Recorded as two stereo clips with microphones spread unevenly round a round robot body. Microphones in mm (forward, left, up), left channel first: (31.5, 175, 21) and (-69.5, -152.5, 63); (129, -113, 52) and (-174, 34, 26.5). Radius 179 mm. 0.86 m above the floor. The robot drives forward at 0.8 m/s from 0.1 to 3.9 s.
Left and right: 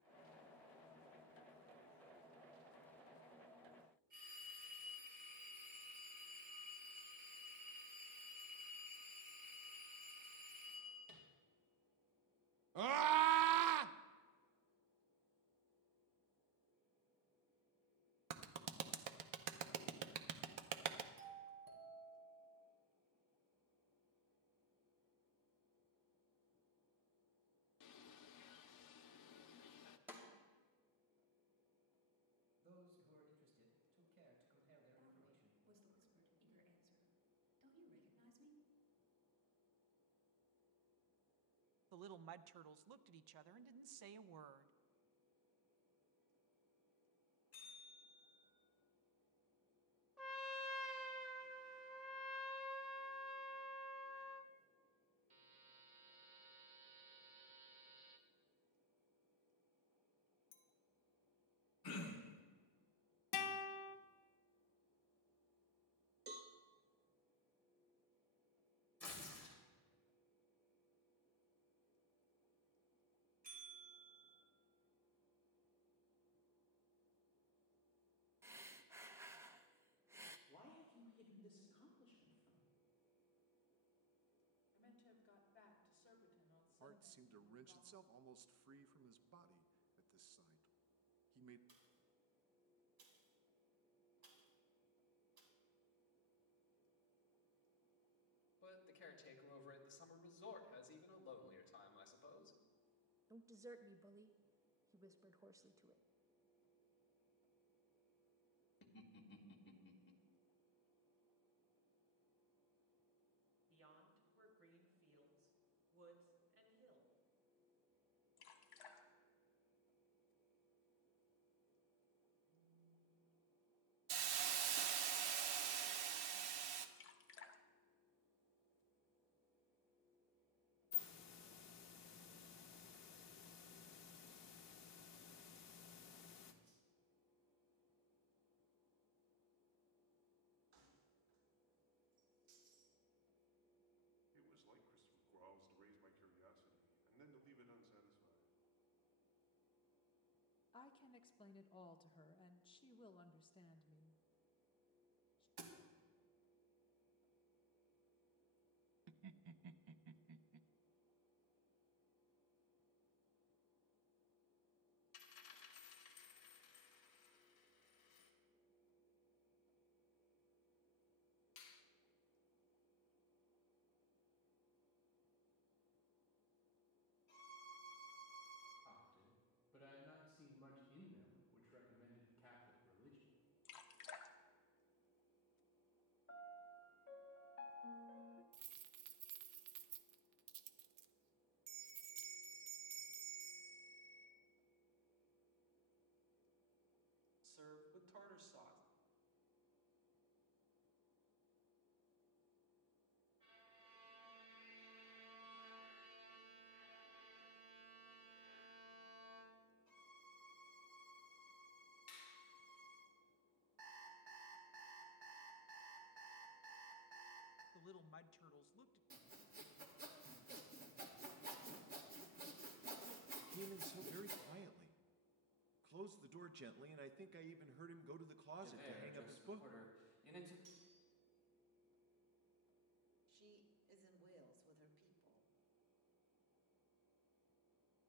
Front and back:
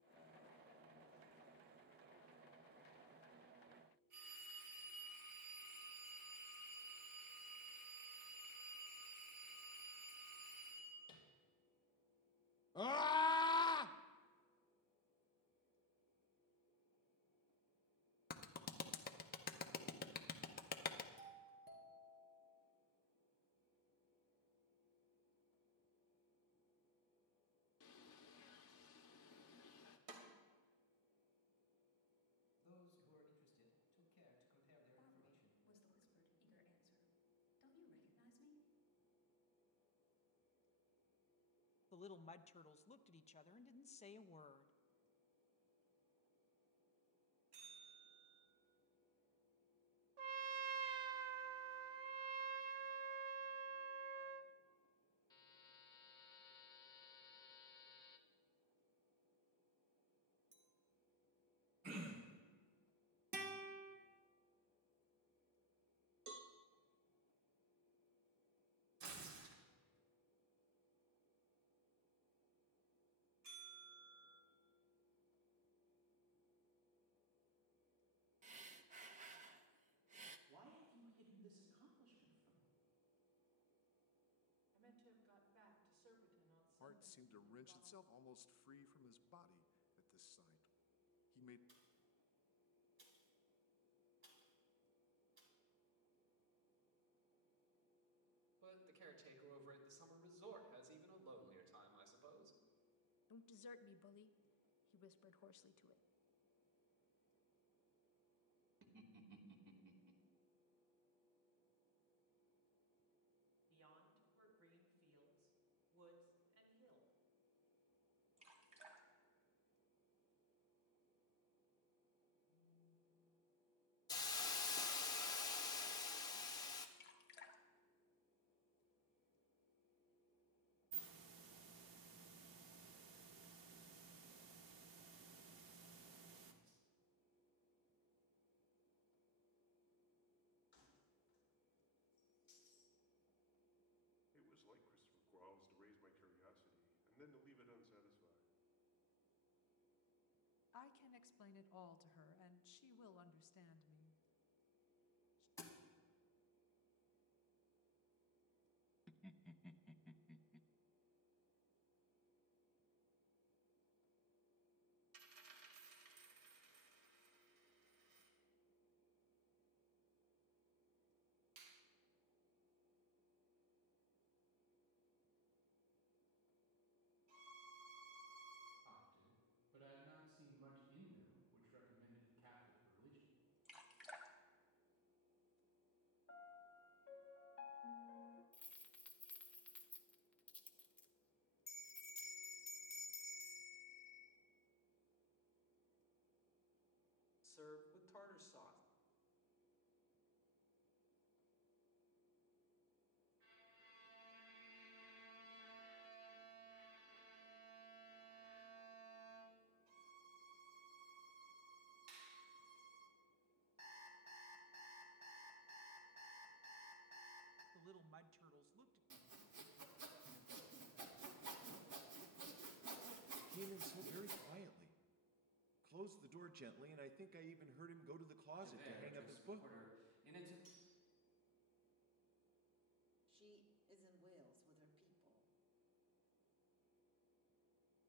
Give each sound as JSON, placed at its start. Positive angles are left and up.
{"t": 4.1, "sound": "a phone ringing", "azimuth_deg": -170, "distance_m": 4.5}
{"t": 11.1, "sound": "tapping", "azimuth_deg": -100, "distance_m": 3.5}
{"t": 12.8, "sound": "a scream", "azimuth_deg": -105, "distance_m": 0.5}
{"t": 18.3, "sound": "a clap", "azimuth_deg": -95, "distance_m": 0.8}
{"t": 21.2, "sound": "a doorbell", "azimuth_deg": -150, "distance_m": 3.0}
{"t": 27.8, "sound": "a bird", "azimuth_deg": 30, "distance_m": 0.6}
{"t": 30.1, "sound": "a snare drum", "azimuth_deg": 165, "distance_m": 2.5}
{"t": 32.6, "sound": "a man speaking", "azimuth_deg": -70, "distance_m": 4.0}
{"t": 35.0, "sound": "a woman speaking", "azimuth_deg": -70, "distance_m": 3.0}
{"t": 41.9, "sound": "a woman speaking", "azimuth_deg": -100, "distance_m": 0.6}
{"t": 47.5, "sound": "a bell", "azimuth_deg": 125, "distance_m": 5.5}
{"t": 50.2, "sound": "a trumpet", "azimuth_deg": 170, "distance_m": 0.7}
{"t": 55.3, "sound": "a buzzer", "azimuth_deg": -80, "distance_m": 0.6}
{"t": 60.5, "sound": "a clink", "azimuth_deg": 80, "distance_m": 1.1}
{"t": 61.8, "sound": "throat clearing", "azimuth_deg": 100, "distance_m": 3.5}
{"t": 63.3, "sound": "a guitar", "azimuth_deg": 90, "distance_m": 1.2}
{"t": 66.3, "sound": "a cowbell", "azimuth_deg": -170, "distance_m": 1.3}
{"t": 69.0, "sound": "tearing paper", "azimuth_deg": 155, "distance_m": 3.0}
{"t": 73.4, "sound": "a bell", "azimuth_deg": -175, "distance_m": 5.5}
{"t": 78.4, "sound": "breathing", "azimuth_deg": 165, "distance_m": 0.6}
{"t": 80.5, "sound": "a man speaking", "azimuth_deg": 145, "distance_m": 2.0}
{"t": 84.7, "sound": "a woman speaking", "azimuth_deg": 130, "distance_m": 3.5}
{"t": 86.8, "sound": "a man speaking", "azimuth_deg": -65, "distance_m": 0.6}
{"t": 91.7, "sound": "a pop", "azimuth_deg": -155, "distance_m": 3.0}
{"t": 98.6, "sound": "a man speaking", "azimuth_deg": 125, "distance_m": 2.0}
{"t": 103.3, "sound": "a woman speaking", "azimuth_deg": -20, "distance_m": 0.7}
{"t": 108.8, "sound": "laughter", "azimuth_deg": 125, "distance_m": 1.7}
{"t": 113.7, "sound": "a woman speaking", "azimuth_deg": -160, "distance_m": 4.0}
{"t": 118.4, "sound": "dripping", "azimuth_deg": 80, "distance_m": 1.6}
{"t": 122.5, "sound": "a phone buzzing", "azimuth_deg": -110, "distance_m": 1.8}
{"t": 124.1, "sound": "a hiss", "azimuth_deg": -105, "distance_m": 0.7}
{"t": 127.0, "sound": "dripping", "azimuth_deg": 35, "distance_m": 0.8}
{"t": 130.9, "sound": "a hiss", "azimuth_deg": 120, "distance_m": 1.2}
{"t": 136.6, "sound": "a whoosh", "azimuth_deg": -165, "distance_m": 5.5}
{"t": 140.7, "sound": "keys jangling", "azimuth_deg": -85, "distance_m": 7.0}
{"t": 144.3, "sound": "a man speaking", "azimuth_deg": -115, "distance_m": 2.0}
{"t": 150.7, "sound": "a woman speaking", "azimuth_deg": 5, "distance_m": 0.6}
{"t": 155.6, "sound": "a thud", "azimuth_deg": -105, "distance_m": 2.0}
{"t": 159.1, "sound": "laughter", "azimuth_deg": -115, "distance_m": 0.6}
{"t": 165.1, "sound": "a dropped coin", "azimuth_deg": 110, "distance_m": 2.0}
{"t": 171.6, "sound": "a finger snap", "azimuth_deg": 120, "distance_m": 1.3}
{"t": 177.3, "sound": "a violin", "azimuth_deg": 135, "distance_m": 7.0}
{"t": 178.8, "sound": "a man speaking", "azimuth_deg": 155, "distance_m": 3.5}
{"t": 183.7, "sound": "dripping", "azimuth_deg": 60, "distance_m": 0.8}
{"t": 186.3, "sound": "a piano", "azimuth_deg": 30, "distance_m": 1.0}
{"t": 188.5, "sound": "keys jangling", "azimuth_deg": -115, "distance_m": 0.7}
{"t": 191.7, "sound": "a bell", "azimuth_deg": -90, "distance_m": 4.0}
{"t": 197.4, "sound": "a woman speaking", "azimuth_deg": -110, "distance_m": 2.0}
{"t": 203.4, "sound": "a violin", "azimuth_deg": 175, "distance_m": 7.0}
{"t": 209.9, "sound": "a violin", "azimuth_deg": 160, "distance_m": 2.0}
{"t": 212.1, "sound": "a finger snap", "azimuth_deg": 120, "distance_m": 3.0}
{"t": 213.8, "sound": "an alarm clock", "azimuth_deg": -135, "distance_m": 3.5}
{"t": 217.7, "sound": "a woman speaking", "azimuth_deg": 115, "distance_m": 0.6}
{"t": 219.1, "sound": "sawing", "azimuth_deg": -175, "distance_m": 1.9}
{"t": 223.4, "sound": "a man speaking", "azimuth_deg": -165, "distance_m": 0.6}
{"t": 228.6, "sound": "a man speaking", "azimuth_deg": 160, "distance_m": 5.0}
{"t": 230.7, "sound": "cutlery clinking", "azimuth_deg": -135, "distance_m": 4.5}
{"t": 233.3, "sound": "a woman speaking", "azimuth_deg": -130, "distance_m": 1.7}